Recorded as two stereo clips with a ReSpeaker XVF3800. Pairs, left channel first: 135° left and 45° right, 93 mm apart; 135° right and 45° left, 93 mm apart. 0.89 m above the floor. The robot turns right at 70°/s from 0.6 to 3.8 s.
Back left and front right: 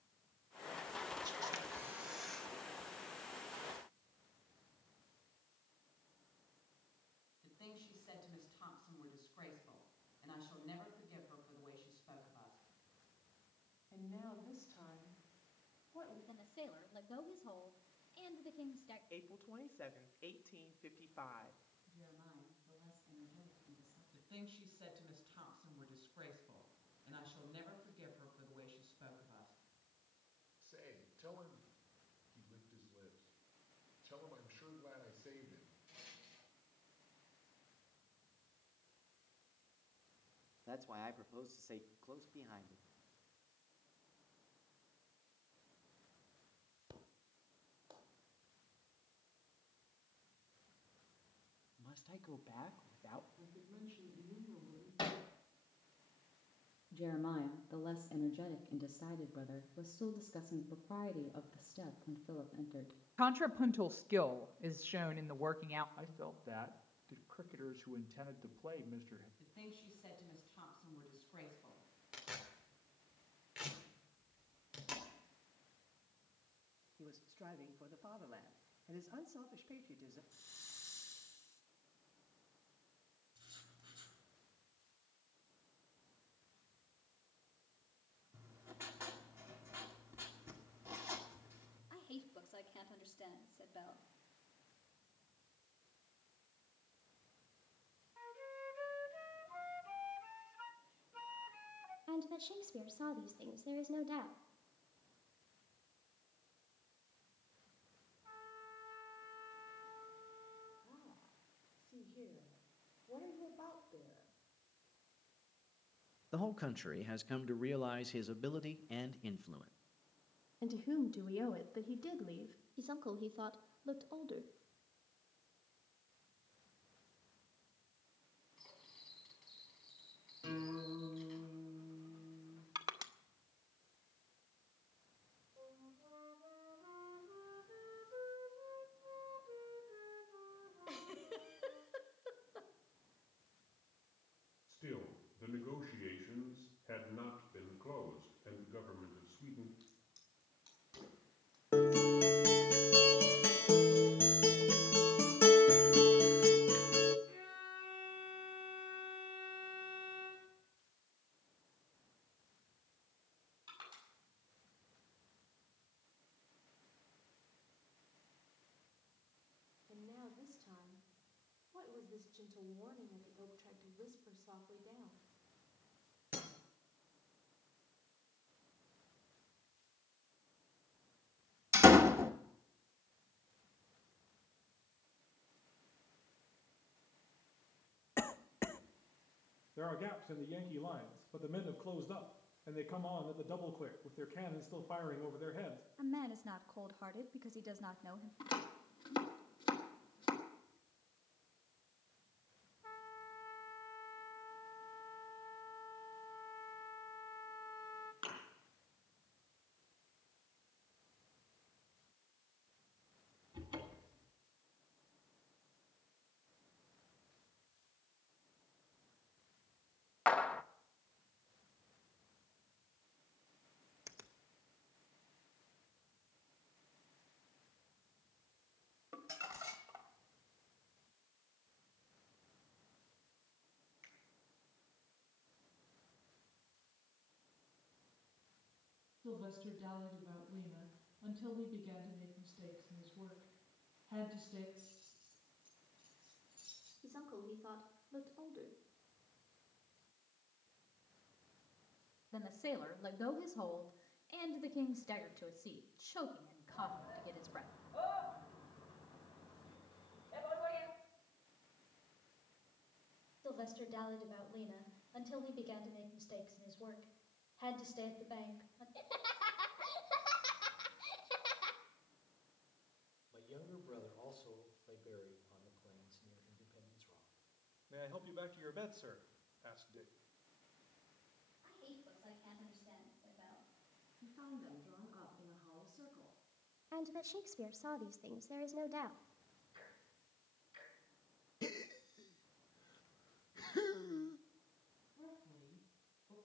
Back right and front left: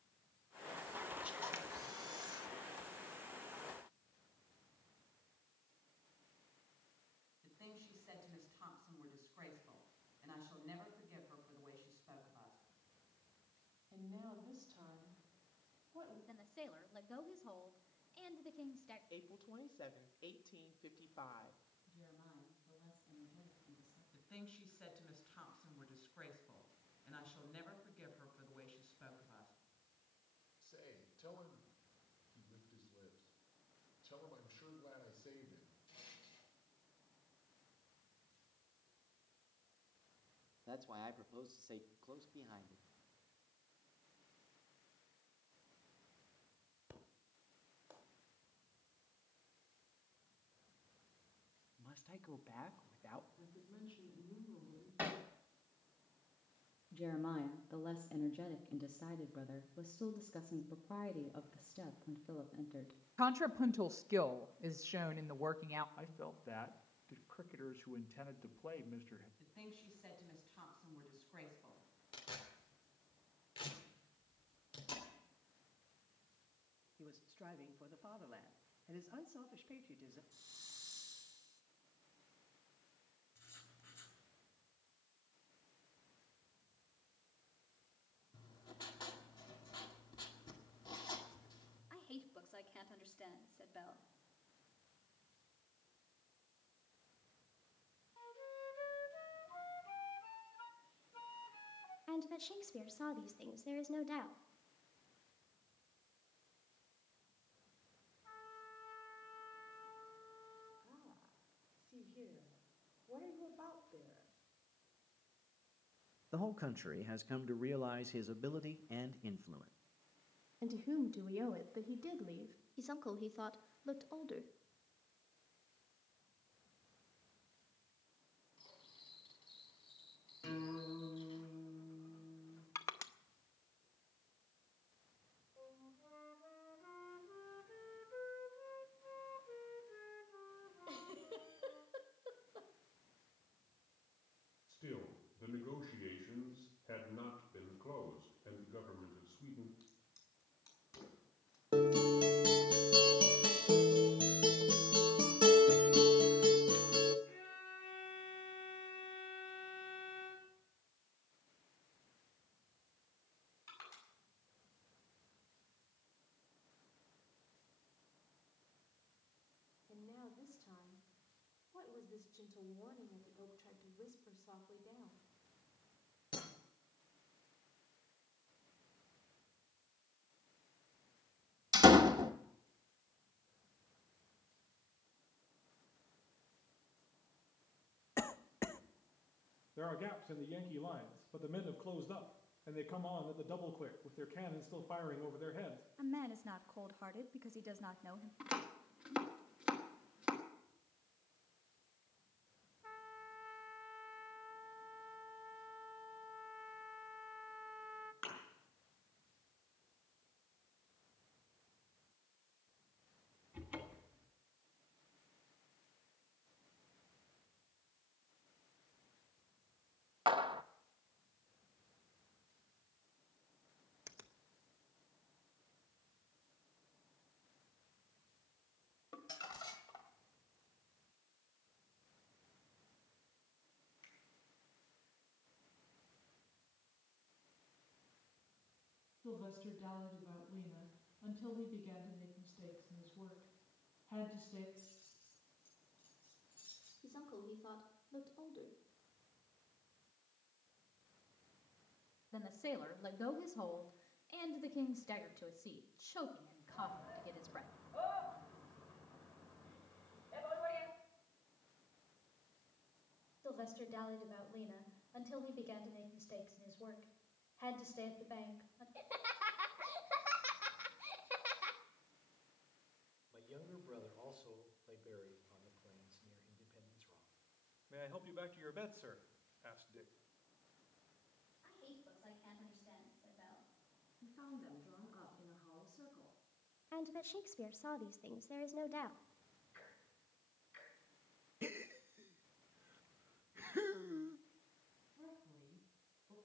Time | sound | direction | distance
1.2 | a camera shutter | 25° right | 1.5 m
7.4 | a woman speaking | 105° left | 5.5 m
13.9 | a woman speaking | 80° left | 2 m
16.3 | a woman speaking | 145° left | 1.2 m
19.1 | a woman speaking | 160° right | 1.2 m
21.9 | a woman speaking | 95° right | 8.5 m
24.1 | a woman speaking | 60° right | 4 m
30.6 | a man speaking | 110° right | 4.5 m
35.9 | a rattle | 120° right | 5 m
40.7 | a man speaking | 10° left | 0.9 m
46.9 | an explosion | 25° right | 1.3 m
51.8 | a woman speaking | 155° left | 1.1 m
53.4 | a woman speaking | 105° right | 8.5 m
55.0 | hammering | 110° left | 1.5 m
56.9 | a woman speaking | 155° left | 1.2 m
63.2 | a woman speaking | 10° left | 0.5 m
66.0 | a man speaking | 75° right | 1.1 m
69.4 | a woman speaking | 140° left | 7 m
72.1 | tearing paper | 125° right | 3 m
77.0 | a man speaking | 20° right | 1.2 m
80.3 | a hiss | 80° left | 1.3 m
83.3 | writing | 75° right | 3.5 m
88.3 | writing | 105° right | 2.0 m
91.9 | a woman speaking | 150° left | 1.6 m
98.2 | a flute | 120° right | 1.0 m
102.1 | a woman speaking | 50° right | 1.5 m
108.2 | a trumpet | 100° right | 9 m
110.8 | a woman speaking | 120° left | 3 m
116.3 | a man speaking | 50° left | 0.6 m
120.6 | a woman speaking | 95° left | 1.3 m
122.8 | a woman speaking | 45° right | 0.9 m
128.6 | cutlery clinking | 135° right | 4 m
130.4 | a guitar | 80° right | 6 m
132.8 | crushing | 80° right | 0.7 m
135.6 | a flute | 60° right | 1.6 m
140.9 | a giggle | 45° left | 1.2 m
144.7 | a man speaking | straight behind | 3 m
149.8 | a crack | 85° right | 5 m
151.7 | a guitar | 70° left | 0.8 m
157.3 | a violin | 65° right | 9 m
163.7 | crushing | 80° right | 7 m
169.9 | a woman speaking | 85° right | 2.5 m
176.3 | breaking glass | 110° right | 4.5 m
181.7 | a door slam | 10° left | 1.0 m
188.2 | a cough | straight behind | 0.6 m
189.8 | a man speaking | 175° left | 1.2 m
196.0 | a woman speaking | 5° right | 0.9 m
198.4 | chopping | 120° left | 1.3 m
202.8 | a trumpet | 115° left | 1.2 m
208.2 | a thud | 65° right | 6.5 m
213.5 | a cupboard door | 25° right | 1.8 m
220.3 | a clap | 60° left | 0.5 m
224.1 | a finger snap | 5° right | 0.8 m
229.1 | crumpling | 100° right | 2.0 m
234.0 | a finger snap | 105° right | 5.5 m
239.2 | a woman speaking | 65° right | 9 m
244.8 | keys jangling | 70° right | 8.5 m
247.0 | a woman speaking | 105° right | 2 m
252.3 | a woman speaking | straight behind | 1.5 m
256.7 | a shout | 155° left | 3.5 m
263.4 | a woman speaking | 165° left | 3 m
268.9 | laughter | 110° left | 1.2 m
273.3 | a man speaking | 125° left | 2.5 m
277.9 | a man speaking | 20° right | 1.3 m
281.6 | a woman speaking | 75° right | 6.5 m
284.2 | a woman speaking | 95° right | 10 m
286.9 | a woman speaking | 85° right | 0.8 m
289.7 | ticking | 65° right | 6.5 m
291.6 | a gasp | 105° left | 0.5 m
295.2 | a woman speaking | 100° left | 8 m